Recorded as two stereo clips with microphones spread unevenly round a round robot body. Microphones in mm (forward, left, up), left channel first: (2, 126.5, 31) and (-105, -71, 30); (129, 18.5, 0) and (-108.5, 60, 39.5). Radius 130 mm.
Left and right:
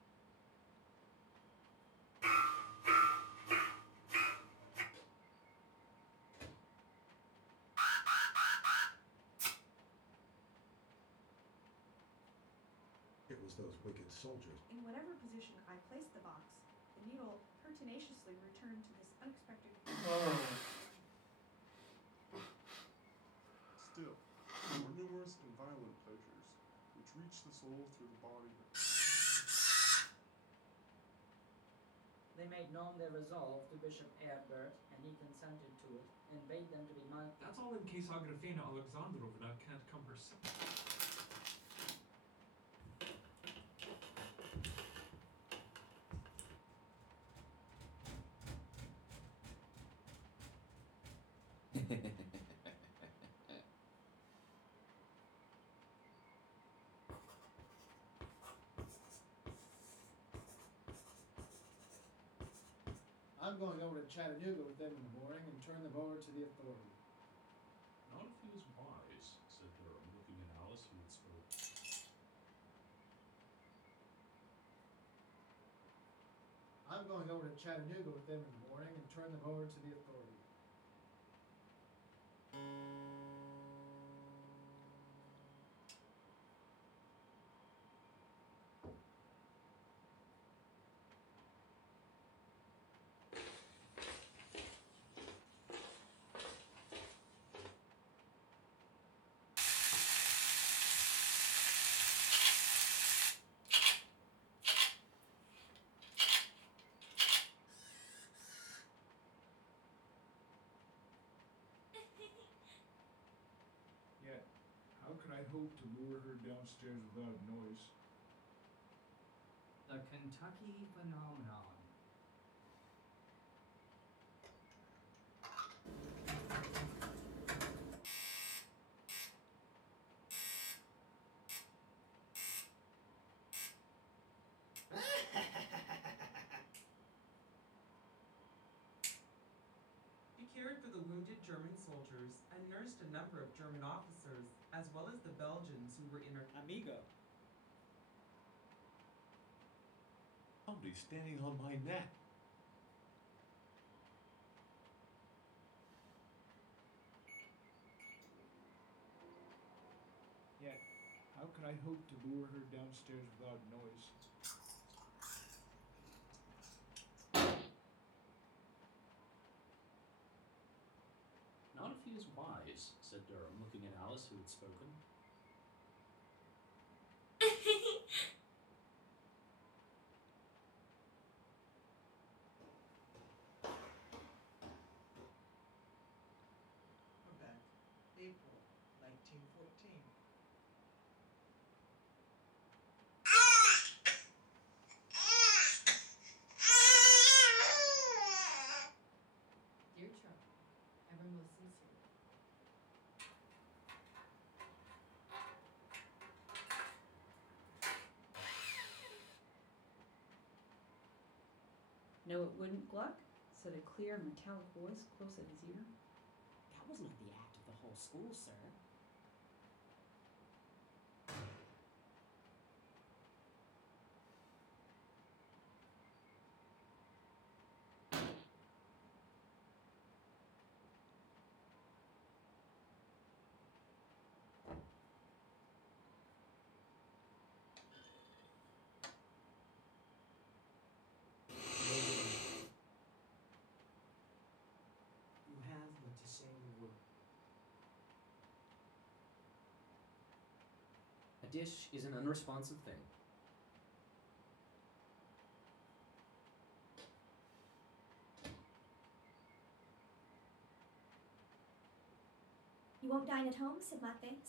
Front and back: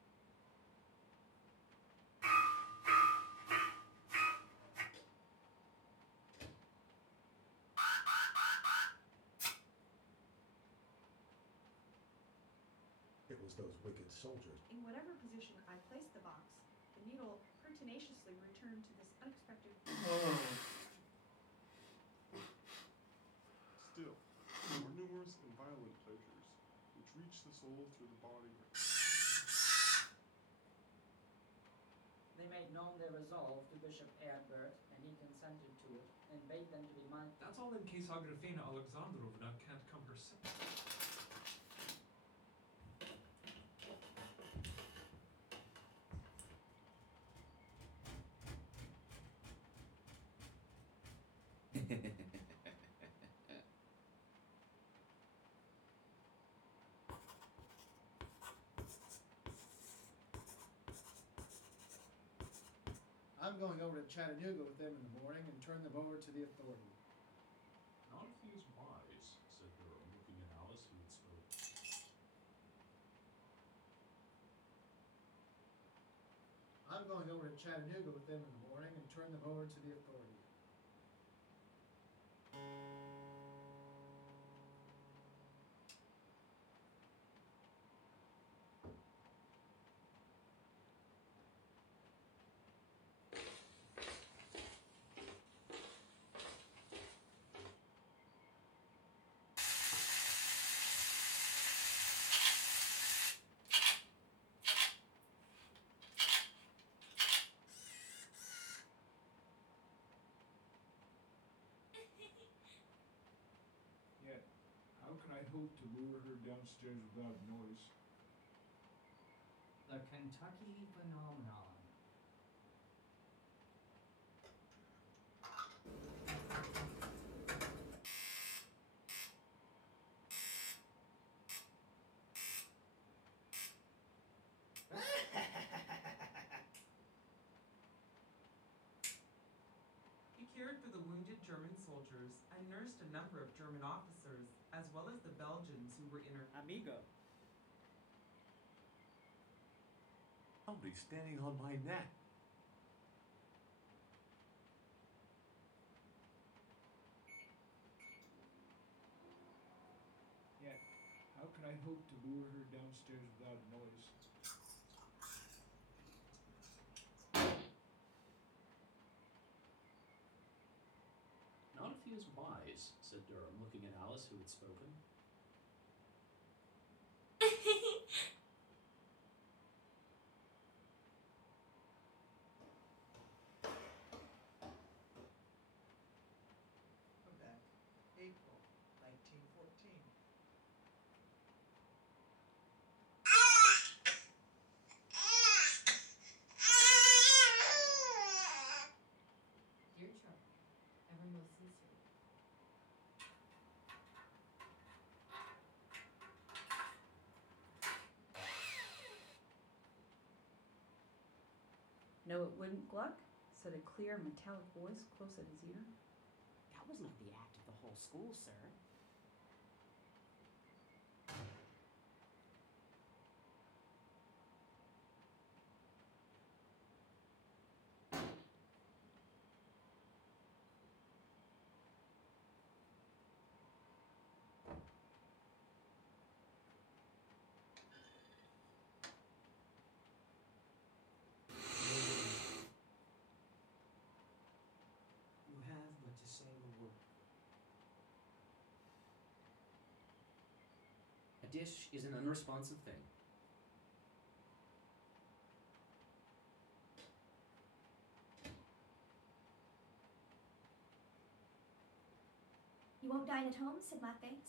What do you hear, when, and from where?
2.2 s hammering: straight behind, 1.3 m
4.9 s a microwave: 15° right, 0.8 m
7.8 s an alarm: 70° right, 2.5 m
9.4 s a thud: 95° right, 2.5 m
13.3 s a man speaking: 95° left, 2 m
14.7 s a woman speaking: 60° right, 1.1 m
19.9 s a cough: 20° right, 1.0 m
23.8 s a man speaking: 60° right, 0.6 m
28.7 s a camera shutter: 130° left, 1.6 m
32.3 s a man speaking: 65° right, 2 m
37.4 s a man speaking: 50° right, 2 m
40.4 s crumpling: 95° right, 0.9 m
42.8 s a squeak: 135° right, 0.7 m
46.7 s a rattle: 75° right, 2 m
51.8 s laughter: 120° left, 0.7 m
57.1 s writing: 15° right, 0.6 m
63.4 s a man speaking: 5° left, 0.8 m
68.1 s a man speaking: 105° right, 1.3 m
71.5 s a clink: 175° left, 1.2 m
76.8 s a man speaking: 50° right, 2 m
82.5 s a guitar: 115° left, 0.7 m
85.9 s a snare drum: 75° right, 2.5 m
88.8 s knocking: 150° left, 2.5 m
93.3 s footsteps: 35° left, 0.7 m; by 97.8 s 150° left, 2 m
99.6 s frying: 95° right, 0.7 m
102.3 s a camera shutter: 175° left, 1.0 m
107.7 s a camera shutter: 10° right, 0.6 m
111.9 s a giggle: 70° right, 1.8 m
114.2 s a man speaking: 65° right, 2.5 m
119.9 s a man speaking: 85° right, 2.5 m
124.4 s a dropped coin: 165° right, 1.2 m
125.8 s typing on a keyboard: 85° right, 1.8 m
128.0 s a doorbell: 45° left, 1.0 m
134.9 s laughter: 105° right, 1.7 m
136.7 s a clap: 85° right, 2.5 m
140.4 s a woman speaking: 100° right, 2.5 m
146.5 s a man speaking: 75° left, 0.6 m
150.7 s a man speaking: 80° left, 0.6 m
157.3 s a microwave: 165° right, 1.4 m
160.6 s a man speaking: 140° right, 0.6 m
164.1 s chewing: 150° left, 2.0 m
167.3 s an explosion: 175° right, 1.2 m
171.7 s a man speaking: 115° left, 0.8 m
177.4 s a giggle: 95° left, 1.9 m
182.6 s footsteps: 55° right, 1.2 m; by 185.3 s 95° left, 1.7 m
187.2 s a woman speaking: 135° left, 1.7 m
193.2 s a baby crying: 115° left, 1.4 m
199.9 s a woman speaking: 150° right, 1.6 m
203.2 s scissors: 155° right, 1.3 m
208.3 s sawing: 85° left, 0.5 m
212.2 s a woman speaking: 35° left, 0.8 m
216.7 s a woman speaking: 50° left, 0.6 m
221.3 s a gunshot: 140° left, 1.3 m
228.1 s an explosion: 105° right, 0.6 m
234.6 s knocking: 120° left, 1.2 m
237.8 s a clunk: 130° left, 0.9 m
241.5 s snoring: 120° left, 0.7 m
245.5 s a man speaking: 65° right, 1.1 m
251.4 s a man speaking: 125° left, 0.8 m
257.0 s a microwave: 155° right, 0.7 m
263.0 s a woman speaking: 90° right, 1.1 m